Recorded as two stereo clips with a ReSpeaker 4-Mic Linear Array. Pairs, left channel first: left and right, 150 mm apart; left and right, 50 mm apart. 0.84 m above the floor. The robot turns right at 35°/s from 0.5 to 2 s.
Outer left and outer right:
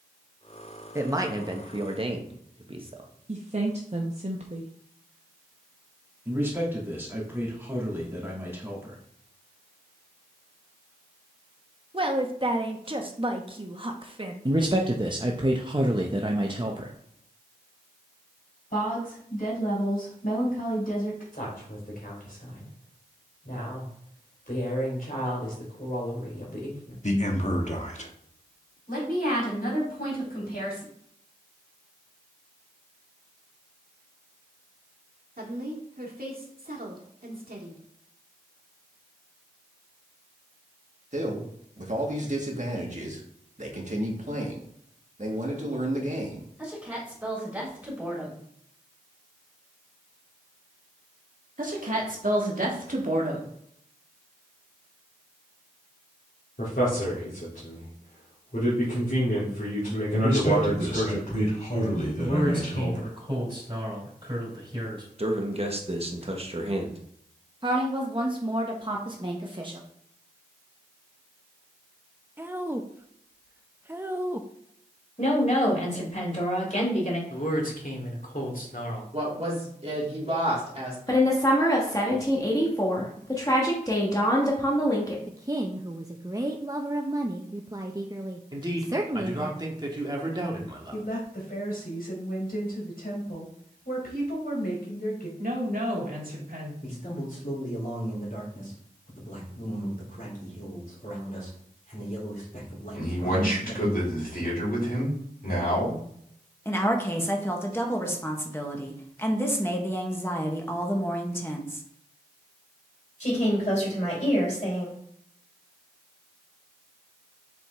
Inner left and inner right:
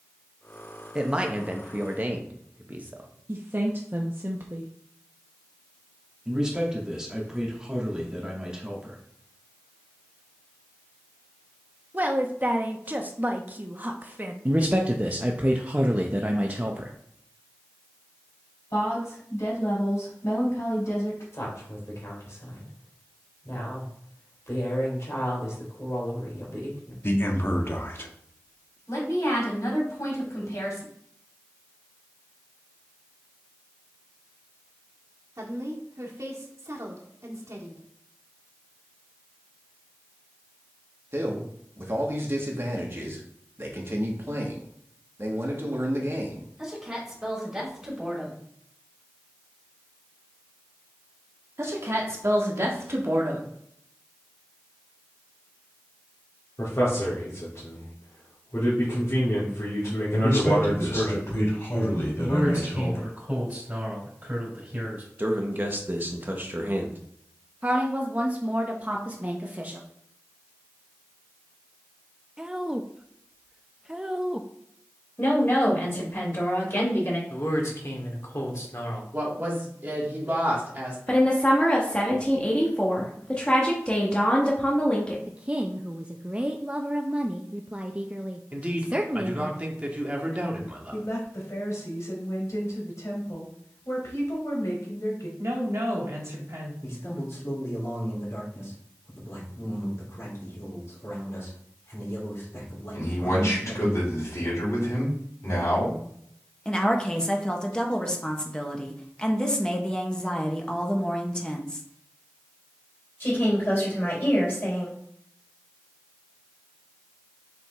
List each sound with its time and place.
0.9 s a man speaking: 150° right, 0.9 m; by 3.1 s 115° right, 0.9 m
3.3 s a woman speaking: 45° right (ahead or behind), 0.8 m
6.2 s a man speaking: 15° right (ahead or behind), 2 m
11.9 s a woman speaking: 35° right (ahead or behind), 0.7 m
14.4 s a man speaking: 30° right (ahead or behind), 0.7 m
18.7 s a woman speaking: 70° left (ahead or behind), 4 m
21.3 s a woman speaking: 70° left (ahead or behind), 3 m
27.0 s a man speaking: 50° left (ahead or behind), 1.2 m
28.9 s a woman speaking: 85° left, 4.5 m
35.4 s a woman speaking: 80° right, 1.7 m
41.1 s a man speaking: 55° right (ahead or behind), 1.6 m
46.6 s a woman speaking: 10° right (ahead or behind), 3.5 m
51.6 s a woman speaking: 65° right (ahead or behind), 1.7 m
56.6 s a man speaking: 70° left (ahead or behind), 2.5 m
60.1 s a man speaking: 60° left (ahead or behind), 3 m
62.2 s a man speaking: 30° right (ahead or behind), 3 m
65.2 s a man speaking: 40° right (ahead or behind), 1.1 m
67.6 s a woman speaking: 30° right (ahead or behind), 1.0 m
72.4 s a woman speaking: 15° right (ahead or behind), 0.6 m
75.2 s a woman speaking: 50° left (ahead or behind), 3 m
77.3 s a man speaking: 65° left (ahead or behind), 1.8 m
79.1 s a woman speaking: 40° right (ahead or behind), 2.5 m
81.1 s a woman speaking: 25° left (ahead or behind), 1.3 m
85.3 s a woman speaking: 25° right (ahead or behind), 0.6 m
88.5 s a man speaking: 30° right (ahead or behind), 1.5 m
90.9 s a woman speaking: 80° left, 3.5 m
95.4 s a woman speaking: 70° right (ahead or behind), 2.5 m
96.8 s a man speaking: 60° left (ahead or behind), 3 m
102.9 s a man speaking: 75° left (ahead or behind), 4 m
106.7 s a woman speaking: 15° left (ahead or behind), 1.1 m
113.2 s a woman speaking: 50° left (ahead or behind), 4 m